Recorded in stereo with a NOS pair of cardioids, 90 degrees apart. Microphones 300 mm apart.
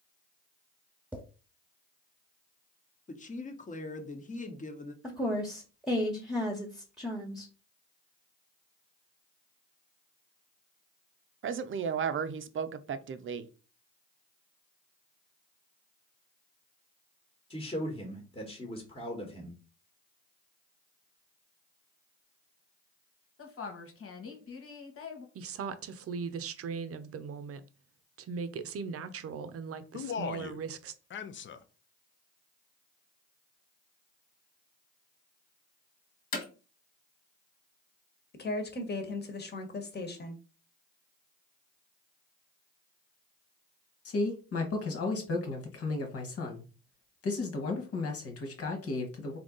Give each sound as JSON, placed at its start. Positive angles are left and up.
{"t": 1.1, "sound": "a drawer", "azimuth_deg": -5, "distance_m": 1.6}
{"t": 3.1, "sound": "a woman speaking", "azimuth_deg": 30, "distance_m": 1.1}
{"t": 5.0, "sound": "a woman speaking", "azimuth_deg": 0, "distance_m": 1.2}
{"t": 11.4, "sound": "a woman speaking", "azimuth_deg": -45, "distance_m": 0.6}
{"t": 17.5, "sound": "a man speaking", "azimuth_deg": 20, "distance_m": 1.3}
{"t": 23.4, "sound": "a woman speaking", "azimuth_deg": 50, "distance_m": 1.5}
{"t": 25.4, "sound": "a woman speaking", "azimuth_deg": -55, "distance_m": 0.6}
{"t": 29.9, "sound": "a man speaking", "azimuth_deg": 45, "distance_m": 0.6}
{"t": 36.3, "sound": "hammering", "azimuth_deg": 55, "distance_m": 1.7}
{"t": 38.3, "sound": "a woman speaking", "azimuth_deg": 35, "distance_m": 1.3}
{"t": 44.0, "sound": "a man speaking", "azimuth_deg": 55, "distance_m": 1.6}